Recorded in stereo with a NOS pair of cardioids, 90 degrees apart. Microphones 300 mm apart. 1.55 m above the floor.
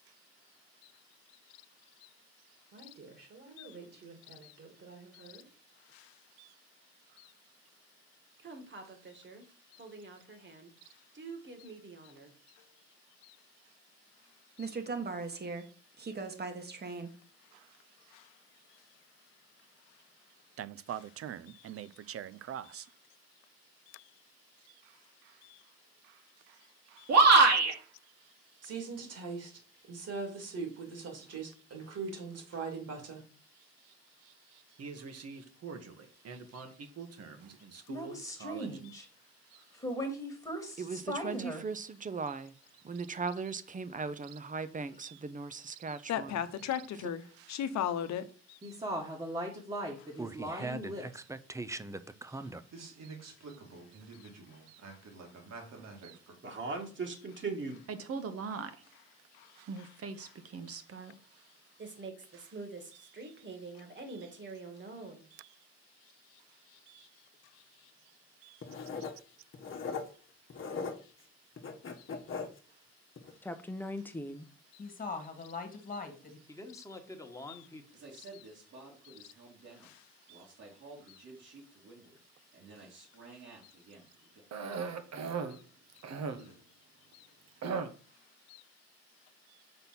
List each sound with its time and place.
2.7 s a woman speaking: 50° right, 2.5 m
8.4 s a woman speaking: 40° right, 2.0 m
14.6 s a woman speaking: 35° right, 1.5 m
20.6 s a man speaking: 55° right, 0.6 m
27.1 s a shout: 60° right, 2.5 m
28.6 s a woman speaking: 55° right, 2.5 m
34.8 s a man speaking: 55° right, 1.6 m
37.9 s a woman speaking: 15° left, 1.8 m
40.8 s a woman speaking: 30° right, 0.7 m
46.1 s a woman speaking: 70° left, 0.9 m
48.6 s a woman speaking: 20° right, 1.6 m
50.2 s a man speaking: 10° right, 0.6 m
52.7 s a man speaking: 60° right, 2.5 m
56.4 s a man speaking: 40° right, 1.9 m
57.9 s a woman speaking: 55° right, 1.1 m
61.8 s a woman speaking: 40° right, 2 m
68.6 s writing: 45° left, 1.2 m
73.4 s a woman speaking: 5° left, 0.9 m
74.8 s a woman speaking: 30° left, 2 m
76.5 s a man speaking: 10° left, 1.5 m
77.9 s a man speaking: 65° right, 2.5 m
84.5 s a cough: 60° right, 1.1 m